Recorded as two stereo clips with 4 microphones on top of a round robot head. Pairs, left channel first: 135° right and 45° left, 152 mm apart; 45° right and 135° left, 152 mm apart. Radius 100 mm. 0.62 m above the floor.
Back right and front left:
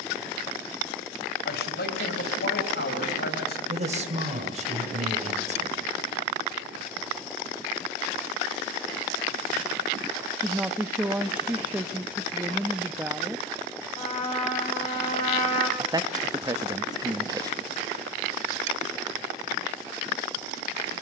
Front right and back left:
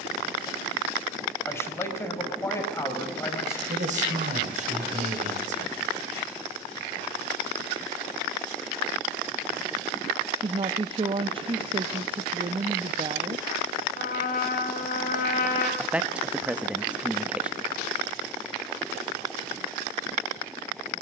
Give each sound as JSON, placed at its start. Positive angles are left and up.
{"t": 1.4, "sound": "a man speaking", "azimuth_deg": -120, "distance_m": 4.5}
{"t": 3.7, "sound": "a man speaking", "azimuth_deg": 95, "distance_m": 2.5}
{"t": 10.4, "sound": "a woman speaking", "azimuth_deg": 120, "distance_m": 0.7}
{"t": 14.0, "sound": "a trumpet", "azimuth_deg": -80, "distance_m": 4.5}
{"t": 15.8, "sound": "a man speaking", "azimuth_deg": 60, "distance_m": 0.9}